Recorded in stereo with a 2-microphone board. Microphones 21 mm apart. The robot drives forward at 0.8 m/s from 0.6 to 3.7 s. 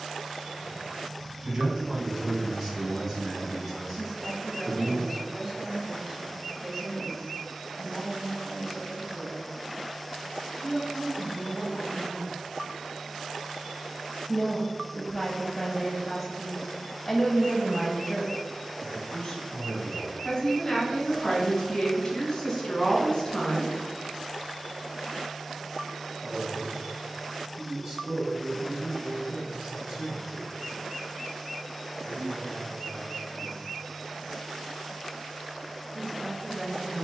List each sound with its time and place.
1.4 s a man speaking: 40° right (ahead or behind), 1.8 m; by 5.0 s 20° right (ahead or behind), 3 m
4.0 s a woman speaking: 20° right (ahead or behind), 1.3 m
10.5 s a woman speaking: 15° left (ahead or behind), 1.3 m
14.3 s a woman speaking: 20° left (ahead or behind), 1.0 m
18.8 s a man speaking: 30° left (ahead or behind), 1.8 m
20.2 s a woman speaking: 25° left (ahead or behind), 1.6 m
26.2 s a man speaking: 20° right (ahead or behind), 1.1 m
32.0 s a man speaking: 25° left (ahead or behind), 1.2 m
36.0 s a woman speaking: 30° right (ahead or behind), 1.7 m